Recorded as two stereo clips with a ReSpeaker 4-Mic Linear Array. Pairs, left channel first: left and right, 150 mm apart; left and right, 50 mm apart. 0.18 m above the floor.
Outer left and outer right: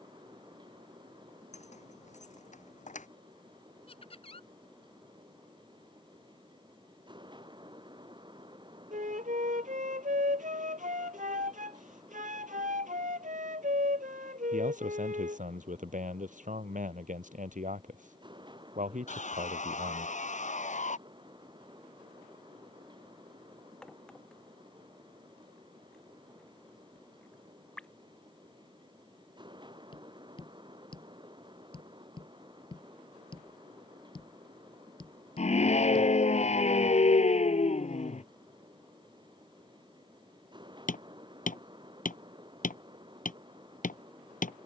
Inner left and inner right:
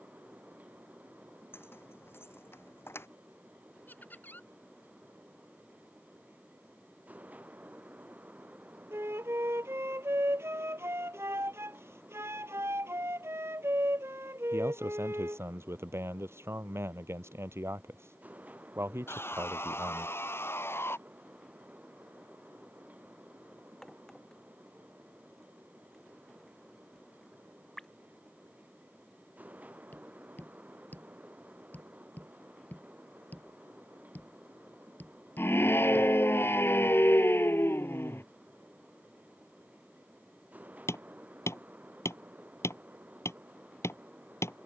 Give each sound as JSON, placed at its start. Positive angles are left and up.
{"t": 1.5, "sound": "keys jangling", "side_deg": 55}
{"t": 3.9, "sound": "laughter", "side_deg": 45}
{"t": 8.9, "sound": "a flute", "side_deg": -70}
{"t": 14.5, "sound": "a man speaking", "side_deg": -65}
{"t": 19.1, "sound": "sawing", "side_deg": 60}
{"t": 23.8, "sound": "a crack", "side_deg": 5}
{"t": 29.9, "sound": "tapping", "side_deg": 40}
{"t": 35.4, "sound": "a scream", "side_deg": 55}
{"t": 40.9, "sound": "hammering", "side_deg": 75}